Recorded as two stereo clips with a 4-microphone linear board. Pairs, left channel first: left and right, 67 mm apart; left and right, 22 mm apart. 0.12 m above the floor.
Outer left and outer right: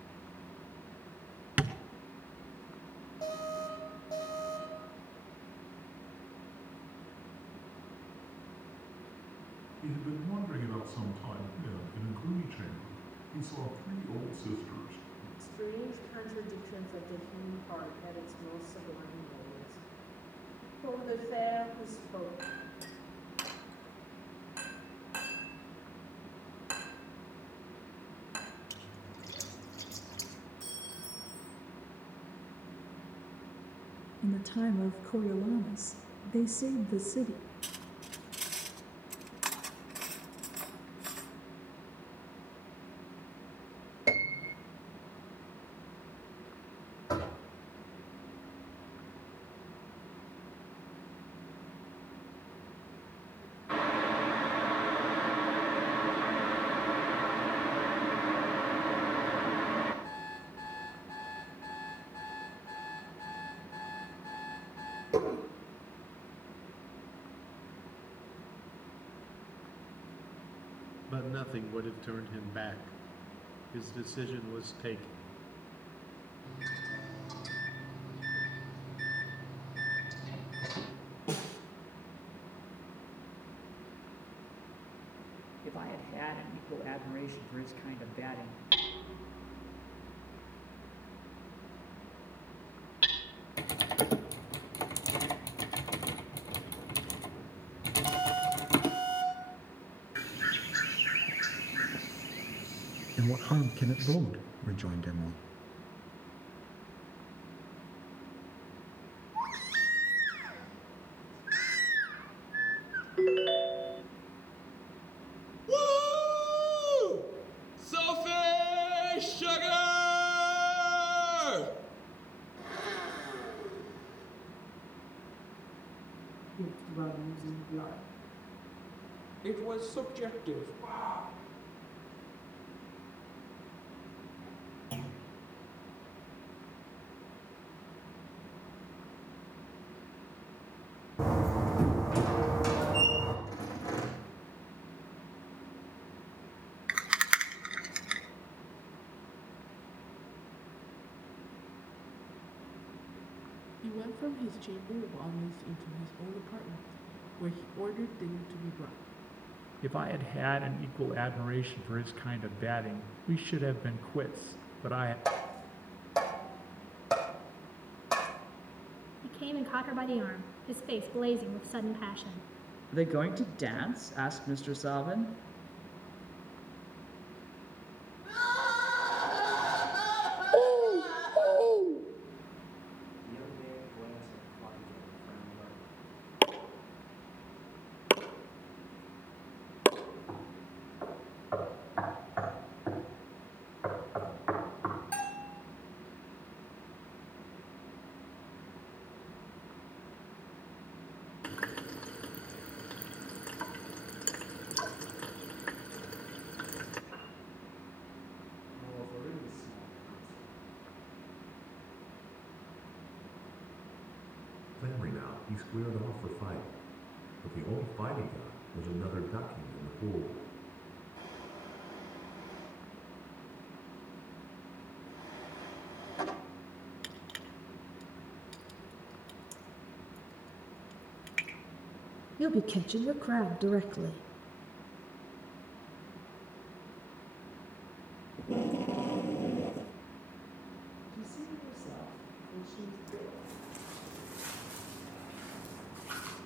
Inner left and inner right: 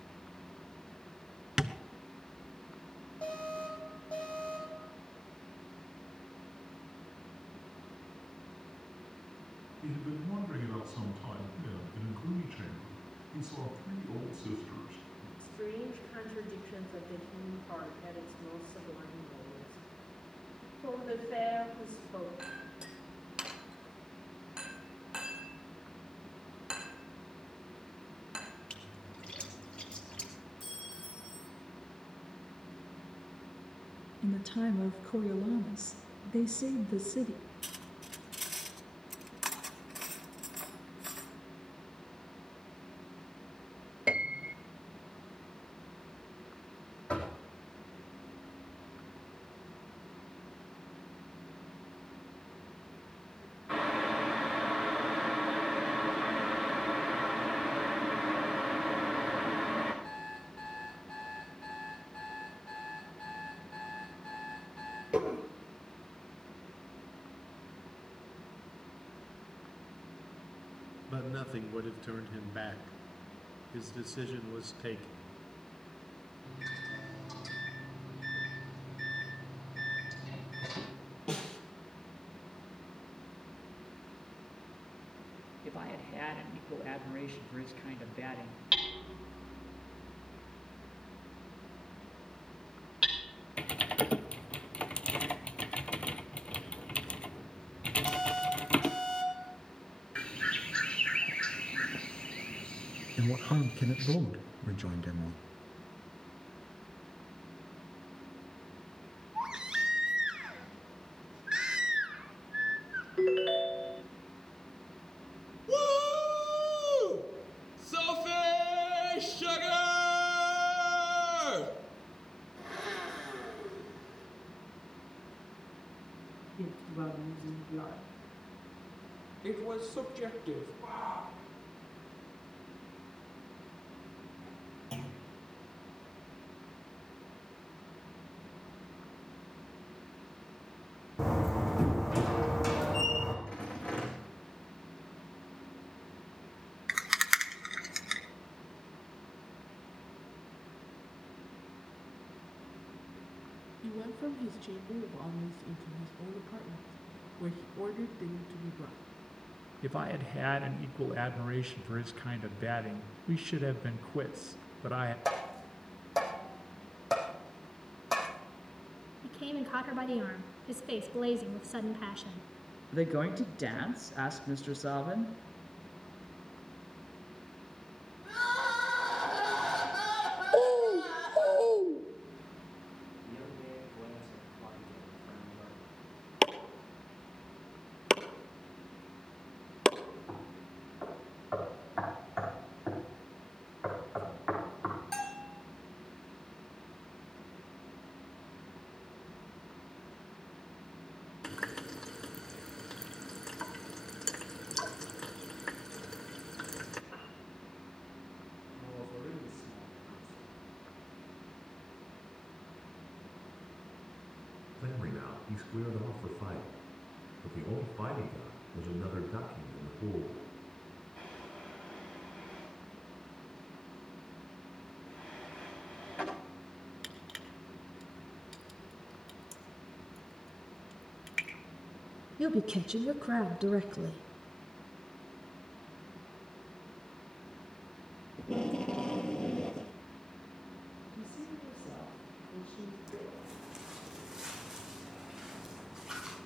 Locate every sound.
1.6 s tapping: 25° right (ahead or behind), 0.6 m
3.2 s an alarm: 70° left (ahead or behind), 7.5 m
9.8 s a man speaking: 25° right (ahead or behind), 8.5 m
15.4 s a woman speaking: 65° left (ahead or behind), 5.5 m
22.4 s a clink: 30° right (ahead or behind), 2.5 m
28.7 s a splash: 55° left (ahead or behind), 3 m
30.6 s a clink: 10° left (ahead or behind), 6 m
34.2 s a woman speaking: 40° left (ahead or behind), 1.6 m
37.6 s cutlery clinking: 5° right (ahead or behind), 1.3 m
44.1 s a piano: 60° right (ahead or behind), 0.5 m
47.1 s knocking: 65° left (ahead or behind), 4 m
53.7 s boiling: 10° left (ahead or behind), 3.5 m
60.0 s an alarm clock: 40° left (ahead or behind), 7.5 m
65.1 s dishes clattering: 60° right (ahead or behind), 1.7 m
71.1 s a man speaking: 20° right (ahead or behind), 1.6 m
76.5 s a microwave: centre (ahead or behind), 4.5 m
81.3 s a snare drum: 35° left (ahead or behind), 3.5 m
85.6 s a man speaking: 50° left (ahead or behind), 2 m
88.7 s hammering: 30° right (ahead or behind), 5.5 m
93.6 s typing on a keyboard: 70° left (ahead or behind), 0.7 m
98.0 s an alarm: 25° left (ahead or behind), 3.5 m
100.2 s a bird: 55° left (ahead or behind), 0.8 m
103.2 s a man speaking: 5° left (ahead or behind), 1.2 m
109.3 s a baby crying: 40° right (ahead or behind), 1.4 m
113.2 s a ringtone: 10° left (ahead or behind), 1.0 m
115.7 s a shout: 5° right (ahead or behind), 1.4 m
122.6 s a blender: 15° left (ahead or behind), 4.5 m
126.6 s a woman speaking: 75° left (ahead or behind), 8.5 m
129.4 s a woman speaking: centre (ahead or behind), 4 m
130.8 s a shout: 5° right (ahead or behind), 8.5 m
134.9 s a clunk: 25° left (ahead or behind), 2.5 m
141.2 s a door slam: 5° left (ahead or behind), 4 m
143.4 s a rattle: 60° left (ahead or behind), 4 m
146.9 s a rattle: 15° right (ahead or behind), 0.8 m
153.8 s a woman speaking: 5° right (ahead or behind), 1.4 m
159.8 s a man speaking: 25° right (ahead or behind), 1.2 m
165.2 s tapping: 10° left (ahead or behind), 4 m
169.2 s a woman speaking: 25° right (ahead or behind), 1.6 m
172.9 s a woman speaking: 5° right (ahead or behind), 1.3 m
178.2 s crying: 15° left (ahead or behind), 4.5 m
180.5 s a bird: 20° right (ahead or behind), 0.9 m
183.2 s a man speaking: centre (ahead or behind), 8.5 m
186.4 s chopping: 30° left (ahead or behind), 0.9 m
190.3 s knocking: 20° right (ahead or behind), 5.5 m
195.1 s a bell: 20° left (ahead or behind), 2.5 m
201.4 s a running tap: 20° left (ahead or behind), 0.8 m
207.1 s a piano: 15° right (ahead or behind), 5.5 m
208.8 s a man speaking: 10° left (ahead or behind), 6.5 m
214.8 s a man speaking: 30° right (ahead or behind), 7.5 m
221.2 s a drawer: 75° left (ahead or behind), 7 m
227.0 s crushing: 5° left (ahead or behind), 2.0 m
232.4 s a woman speaking: 25° right (ahead or behind), 1.3 m
238.4 s tape being pulled: 40° left (ahead or behind), 1.1 m
241.1 s a woman speaking: 70° left (ahead or behind), 4.5 m
243.1 s footsteps: 15° right (ahead or behind), 9 m; by 246.4 s 25° right (ahead or behind), 12 m